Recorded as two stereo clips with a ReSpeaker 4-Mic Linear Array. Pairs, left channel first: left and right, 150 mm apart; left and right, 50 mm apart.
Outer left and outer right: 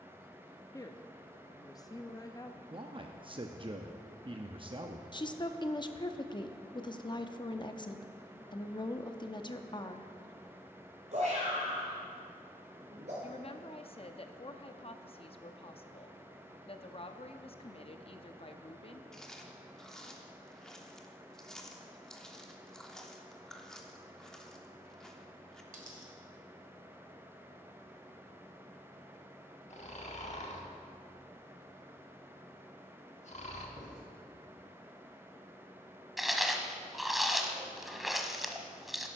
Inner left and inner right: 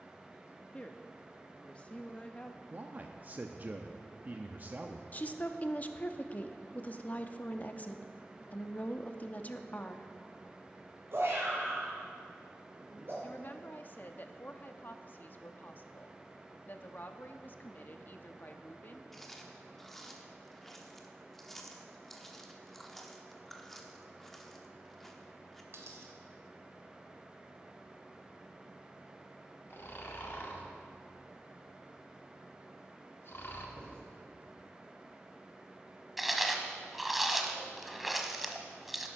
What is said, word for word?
Here, see what I have? Why? Said Joe, eating her salad. She spoke English perfectly, with a slight foreign accent, and a roll of the letter R. You remember I said that four hypotheses were possible. That the robbery was committed either by Reuben...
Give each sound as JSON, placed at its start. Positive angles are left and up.
{"t": 0.7, "sound": "a woman speaking", "side_deg": 25, "distance_m": 0.6}
{"t": 2.7, "sound": "a man speaking", "side_deg": -35, "distance_m": 0.6}
{"t": 5.1, "sound": "a woman speaking", "side_deg": 30, "distance_m": 0.6}
{"t": 11.1, "sound": "a shout", "side_deg": -55, "distance_m": 3.0}
{"t": 13.2, "sound": "a woman speaking", "side_deg": 40, "distance_m": 0.6}
{"t": 19.1, "sound": "chewing", "side_deg": 5, "distance_m": 1.0}
{"t": 25.7, "sound": "a dropped coin", "side_deg": -65, "distance_m": 1.7}
{"t": 29.7, "sound": "snoring", "side_deg": 50, "distance_m": 1.4}
{"t": 33.8, "sound": "writing", "side_deg": -55, "distance_m": 5.0}
{"t": 36.2, "sound": "chewing", "side_deg": 0, "distance_m": 0.9}